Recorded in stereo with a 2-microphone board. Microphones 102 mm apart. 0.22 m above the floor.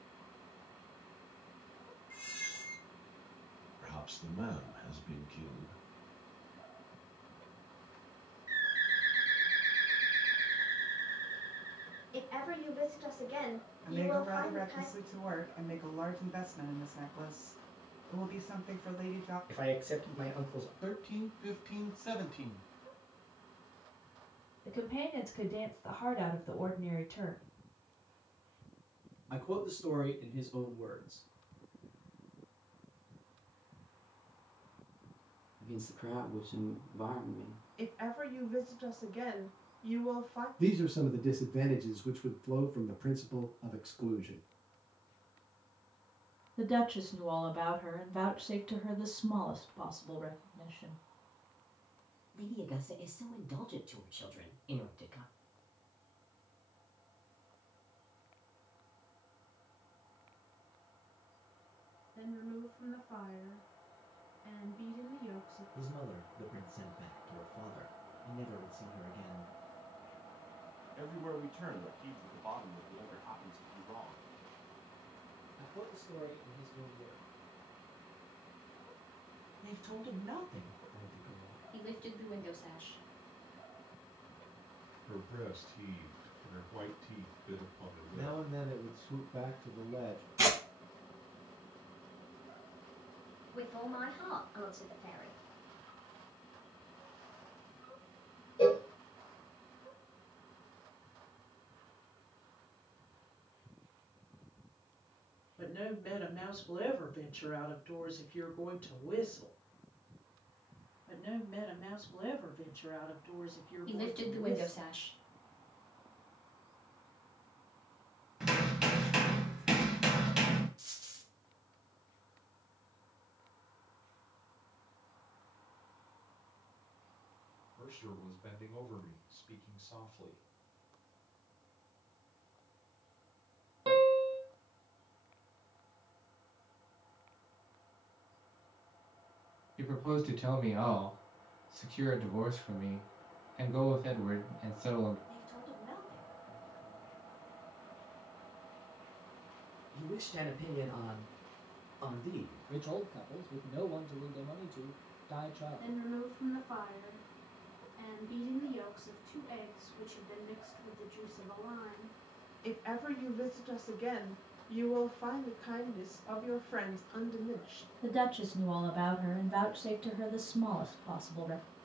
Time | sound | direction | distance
2.1 | a squeak | 20° left (ahead or behind) | 0.7 m
3.8 | a man speaking | 10° right (ahead or behind) | 1.0 m
8.5 | a bird | 35° right (ahead or behind) | 0.6 m
12.1 | a woman speaking | 15° right (ahead or behind) | 1.7 m
13.8 | a woman speaking | 15° right (ahead or behind) | 1.1 m
19.5 | a man speaking | 20° right (ahead or behind) | 1.4 m
20.8 | a man speaking | 10° left (ahead or behind) | 1.0 m
24.6 | a woman speaking | 30° left (ahead or behind) | 1.4 m
29.3 | a man speaking | 20° right (ahead or behind) | 2 m
35.6 | a man speaking | 15° left (ahead or behind) | 1.7 m
37.8 | a woman speaking | centre (ahead or behind) | 1.0 m
40.6 | a man speaking | 10° right (ahead or behind) | 1.1 m
46.6 | a woman speaking | 10° right (ahead or behind) | 1.6 m
52.3 | a woman speaking | 10° right (ahead or behind) | 1.9 m
62.1 | a woman speaking | 20° left (ahead or behind) | 1.8 m
65.8 | a man speaking | 15° left (ahead or behind) | 1.6 m
71.0 | a man speaking | 10° right (ahead or behind) | 1.1 m
75.6 | a man speaking | 35° right (ahead or behind) | 1.7 m
79.6 | a man speaking | 35° right (ahead or behind) | 2.0 m
81.7 | a woman speaking | 15° left (ahead or behind) | 1.4 m
85.1 | a man speaking | 25° right (ahead or behind) | 1.9 m
88.1 | a man speaking | 35° right (ahead or behind) | 1.9 m
90.4 | tearing paper | 35° right (ahead or behind) | 0.7 m
93.5 | a man speaking | 5° left (ahead or behind) | 1.8 m
98.6 | a cowbell | 55° left (ahead or behind) | 0.7 m
105.6 | a woman speaking | 15° left (ahead or behind) | 1.4 m
111.1 | a woman speaking | 30° left (ahead or behind) | 1.7 m
113.9 | a woman speaking | 10° left (ahead or behind) | 1.2 m
118.4 | hammering | 5° right (ahead or behind) | 0.8 m
120.8 | a dropped coin | 40° right (ahead or behind) | 0.8 m
127.8 | a man speaking | 20° left (ahead or behind) | 1.3 m
133.9 | a piano | 65° right (ahead or behind) | 0.6 m
139.8 | a man speaking | 10° right (ahead or behind) | 1.3 m
145.3 | a man speaking | 15° left (ahead or behind) | 1.8 m
149.9 | a man speaking | 35° right (ahead or behind) | 1.4 m
152.7 | a man speaking | 15° right (ahead or behind) | 0.9 m
155.8 | a woman speaking | 35° right (ahead or behind) | 1.6 m
162.6 | a woman speaking | 5° left (ahead or behind) | 0.9 m
168.0 | a woman speaking | 15° right (ahead or behind) | 1.1 m